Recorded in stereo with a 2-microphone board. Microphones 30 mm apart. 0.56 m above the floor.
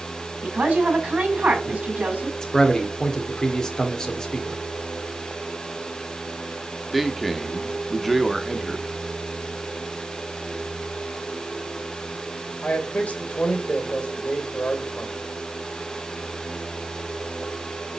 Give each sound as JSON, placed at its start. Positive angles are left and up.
{"t": 0.4, "sound": "a woman speaking", "side_deg": -50, "distance_m": 4.5}
{"t": 2.4, "sound": "a man speaking", "side_deg": 25, "distance_m": 1.8}
{"t": 6.9, "sound": "a man speaking", "side_deg": 0, "distance_m": 0.9}
{"t": 12.6, "sound": "a man speaking", "side_deg": 55, "distance_m": 2.5}